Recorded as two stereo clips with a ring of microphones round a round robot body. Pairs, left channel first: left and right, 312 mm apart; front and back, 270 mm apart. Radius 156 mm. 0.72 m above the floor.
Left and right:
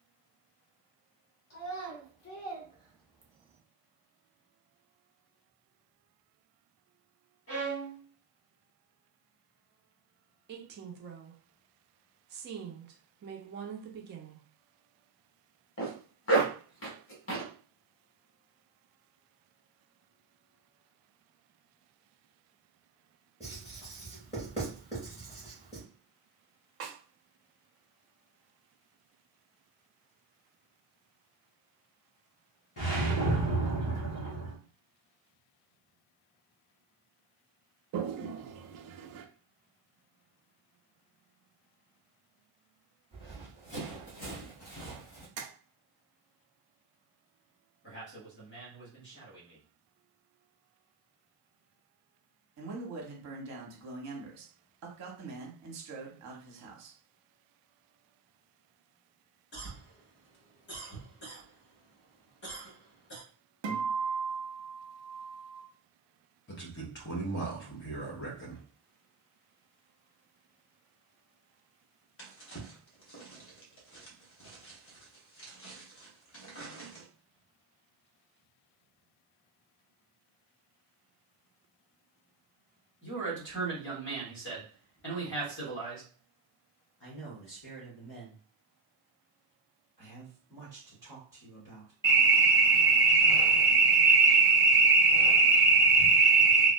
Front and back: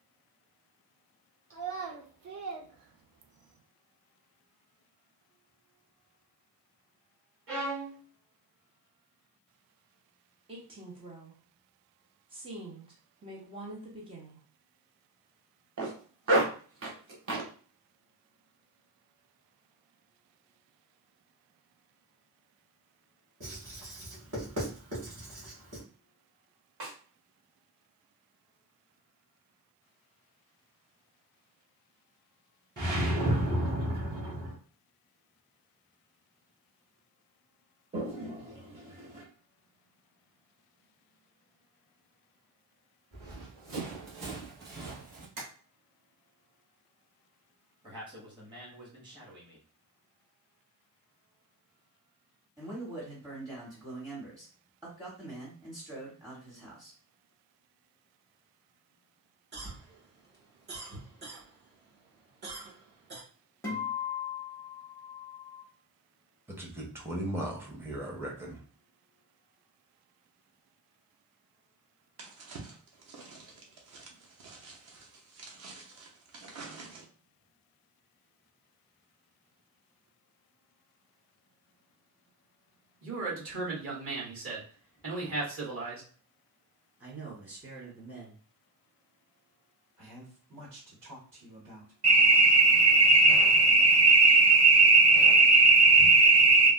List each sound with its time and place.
1.5 s a child speaking: 135° left, 1.1 m; by 3.6 s 160° right, 0.7 m
7.5 s a violin: 140° left, 1.7 m
10.5 s a woman speaking: 120° right, 0.6 m
15.8 s a zipper: 140° left, 1.0 m
23.4 s writing: 160° left, 2 m
26.8 s a snare drum: 145° right, 1.1 m
32.8 s a whoosh: 120° left, 2 m
37.9 s a toilet flushing: 115° right, 0.5 m
43.1 s running footsteps: 150° left, 2 m; by 45.3 s 120° left, 1.3 m
45.4 s tapping: 135° right, 0.8 m
47.8 s a man speaking: 115° left, 1.2 m
52.6 s a man speaking: 105° right, 1.2 m
59.5 s a cough: 140° left, 1.3 m
63.6 s a guitar: 80° right, 0.9 m
66.5 s a man speaking: 105° left, 0.8 m
72.2 s a drawer: 140° left, 0.9 m
83.0 s a man speaking: 145° left, 1.6 m
87.0 s a man speaking: 120° left, 1.5 m
90.0 s a man speaking: 170° left, 1.7 m
92.0 s an alarm: 165° left, 1.9 m